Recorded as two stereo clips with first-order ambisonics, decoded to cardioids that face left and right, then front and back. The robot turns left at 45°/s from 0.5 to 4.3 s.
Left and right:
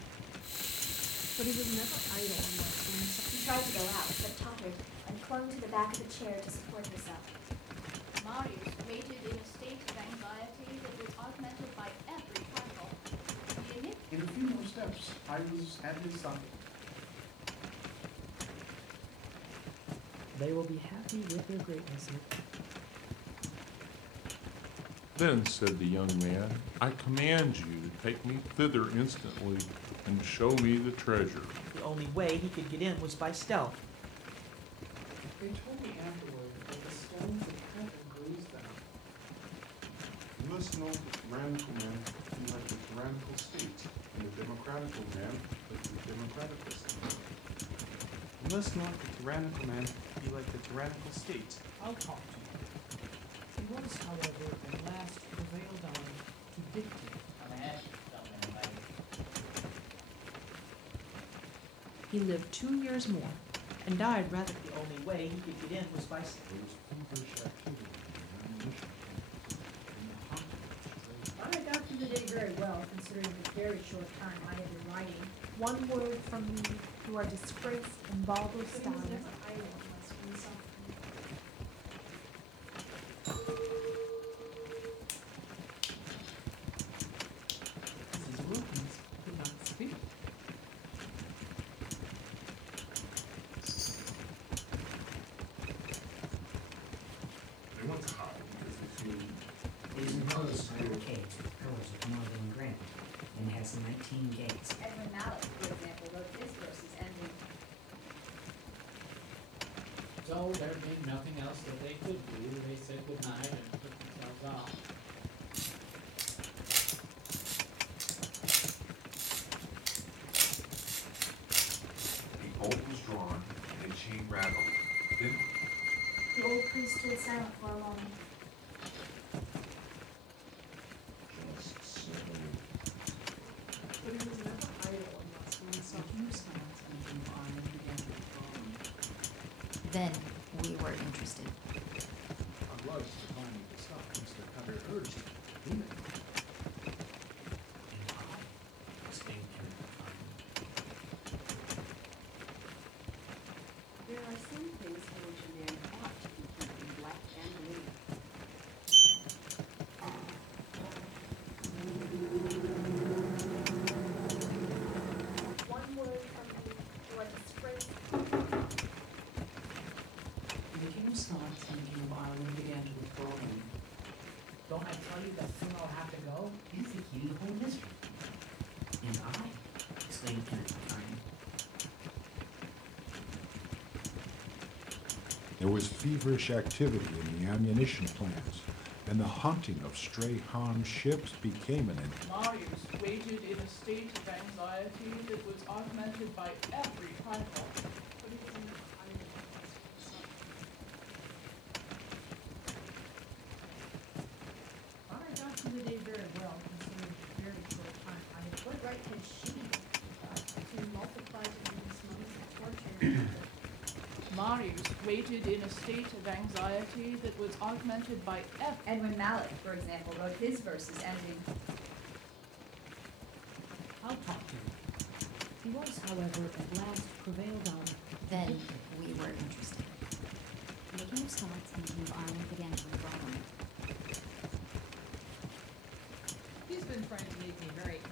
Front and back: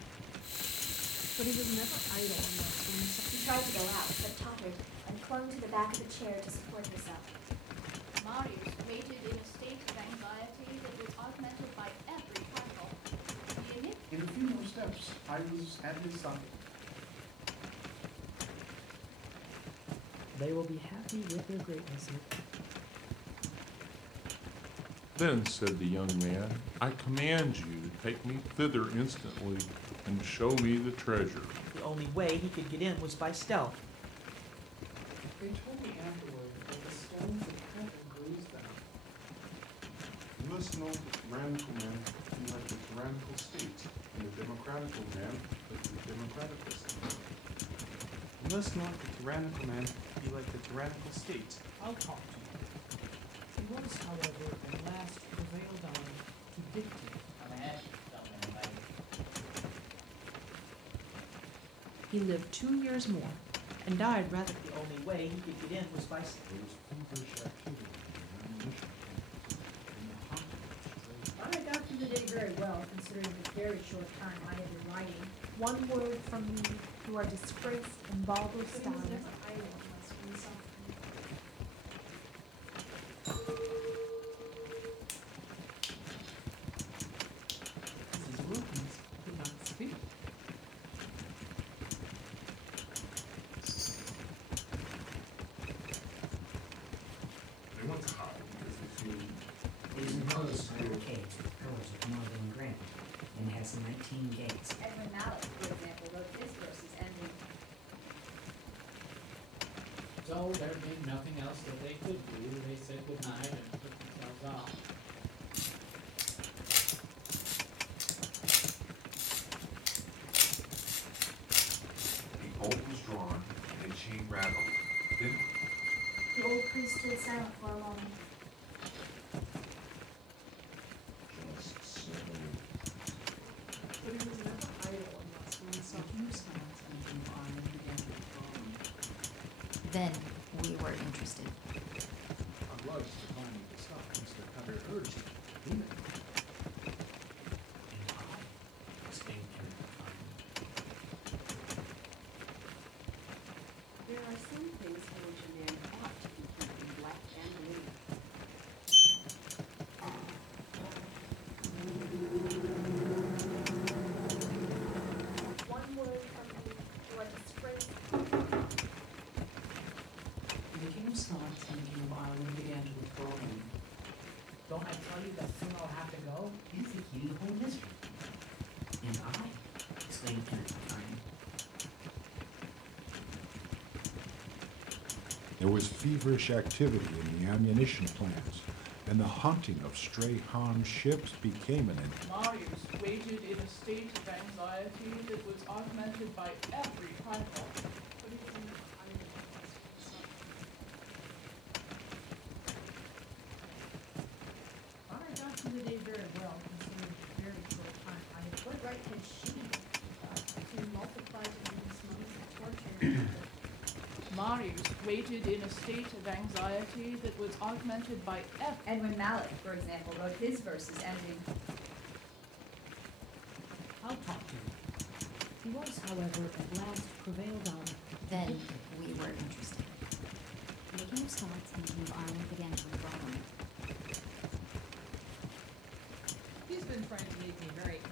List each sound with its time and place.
1.4 s a woman speaking: 45° left, 0.7 m; by 3.2 s 40° right, 0.7 m
3.3 s a woman speaking: 175° right, 1.8 m; by 7.3 s 140° left, 1.8 m
8.2 s a woman speaking: 175° left, 1.4 m
14.1 s a man speaking: 140° left, 2 m
20.3 s a man speaking: 90° right, 0.6 m
22.3 s a clap: 100° right, 1.7 m
25.2 s a man speaking: 85° left, 0.5 m
31.7 s a man speaking: 120° right, 0.8 m
35.4 s a woman speaking: 105° right, 3 m
40.4 s a man speaking: 95° right, 3.5 m
47.0 s a drawer: 60° right, 2 m
48.4 s a man speaking: 110° left, 1.0 m
51.8 s a man speaking: 135° right, 1.4 m
57.4 s a man speaking: 80° left, 3 m
62.1 s a woman speaking: 145° left, 0.7 m
64.6 s a man speaking: 55° left, 1.1 m
66.5 s a man speaking: 65° right, 2.5 m
71.4 s a woman speaking: 110° right, 2.5 m
75.6 s a woman speaking: 130° right, 0.8 m
78.7 s a woman speaking: 110° right, 4 m
83.2 s a clink: 115° right, 2 m
85.1 s a finger snap: 80° left, 0.5 m
88.1 s a woman speaking: 100° left, 1.2 m
93.6 s a chime: 75° left, 2 m
97.7 s a man speaking: 75° right, 4.5 m
99.9 s a man speaking: 110° left, 2.5 m
104.8 s a woman speaking: 135° left, 1.9 m
110.2 s a man speaking: 110° right, 4 m
115.5 s a camera shutter: 20° right, 1.1 m
122.4 s a man speaking: 100° left, 3 m
124.3 s a violin: 105° left, 2.5 m
126.3 s a woman speaking: 80° left, 3.5 m
131.3 s a man speaking: 70° right, 3.5 m
134.0 s a woman speaking: 115° left, 1.6 m
135.9 s a woman speaking: 70° right, 1.6 m
139.8 s a woman speaking: 30° left, 0.7 m
142.7 s a man speaking: 105° left, 1.1 m
147.9 s a man speaking: 110° right, 3.5 m
154.1 s a woman speaking: 175° right, 1.2 m
158.9 s a sliding door: 80° right, 0.7 m
165.7 s a woman speaking: 120° left, 2.5 m
168.1 s knocking: 165° left, 1.5 m
170.7 s a woman speaking: 90° right, 2.5 m
174.7 s a man speaking: 100° right, 4 m
176.7 s a man speaking: 95° right, 4.5 m
179.0 s a man speaking: 110° right, 1.2 m
185.6 s a man speaking: 170° left, 0.6 m
192.2 s a woman speaking: 120° left, 3 m
198.2 s a woman speaking: 105° left, 3 m
205.1 s a woman speaking: 35° right, 1.5 m
208.6 s a woman speaking: 95° right, 4.5 m
213.0 s throat clearing: 70° right, 3.5 m
214.3 s a woman speaking: 85° right, 0.9 m
218.9 s a woman speaking: 95° right, 1.4 m
224.0 s a man speaking: 85° right, 0.6 m
228.2 s a woman speaking: 105° right, 1.0 m
230.9 s a woman speaking: 30° left, 0.9 m
236.7 s a woman speaking: 140° left, 1.1 m